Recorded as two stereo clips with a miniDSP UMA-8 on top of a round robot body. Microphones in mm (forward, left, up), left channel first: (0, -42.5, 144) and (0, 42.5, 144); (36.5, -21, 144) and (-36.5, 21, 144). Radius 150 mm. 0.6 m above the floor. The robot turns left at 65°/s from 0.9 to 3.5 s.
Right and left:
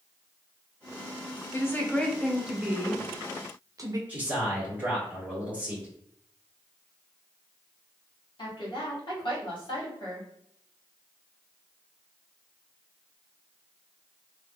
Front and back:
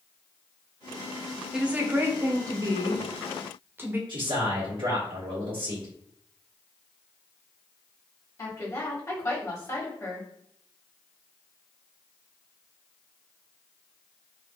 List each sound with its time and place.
1.5 s a woman speaking: 130° right, 1.1 m; by 4.0 s 100° left, 1.1 m
4.1 s a man speaking: 160° left, 1.8 m
8.4 s a woman speaking: 85° right, 2 m